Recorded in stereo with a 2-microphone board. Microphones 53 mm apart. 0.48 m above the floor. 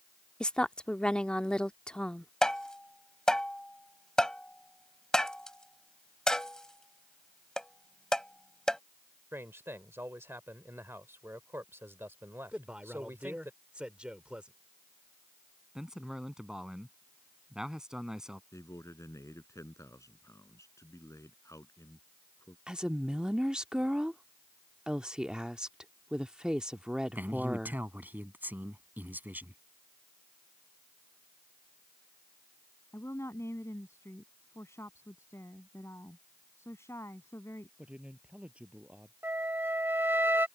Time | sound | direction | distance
0.4 | a woman speaking | 20° left (ahead or behind) | ?
2.4 | tapping | 10° left (ahead or behind) | ?
9.3 | a man speaking | 50° right (ahead or behind) | ?
12.5 | a man speaking | 20° right (ahead or behind) | ?
15.8 | a man speaking | 10° right (ahead or behind) | ?
18.5 | a man speaking | 80° left | ?
22.7 | a woman speaking | 15° right (ahead or behind) | ?
27.1 | a man speaking | 35° right (ahead or behind) | ?
32.9 | a woman speaking | 60° left (ahead or behind) | ?
37.8 | a man speaking | 25° right (ahead or behind) | ?
39.2 | a flute | 40° right (ahead or behind) | ?